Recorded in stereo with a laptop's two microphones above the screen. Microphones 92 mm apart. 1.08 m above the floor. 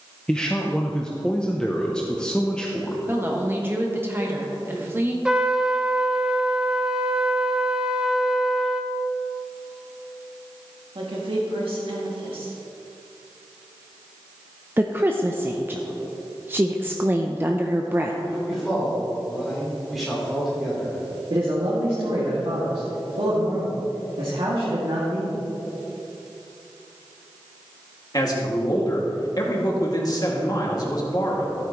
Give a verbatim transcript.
He shot one of his poisoned arrows with so much force. Scylla only drew at the tighter, and fleeing like a vaporous amethyst. The Christmas angel, she exclaimed under her breath. We fall, Ryan, we shall fall together. It is a lovely story that follows, full of mourning, as how should it not be? As he grew older, every book within seven miles was borrowed.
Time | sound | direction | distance
0.3 | a man speaking | 10° left (ahead or behind) | 0.5 m
3.1 | a woman speaking | 25° right (ahead or behind) | 1.1 m
5.2 | a trumpet | 10° right (ahead or behind) | 0.6 m
10.9 | a woman speaking | 70° right (ahead or behind) | 2 m
14.8 | a woman speaking | 25° right (ahead or behind) | 0.6 m
18.2 | a man speaking | centre (ahead or behind) | 3.5 m
21.3 | a man speaking | 70° right (ahead or behind) | 2 m
28.1 | a man speaking | 45° left (ahead or behind) | 2 m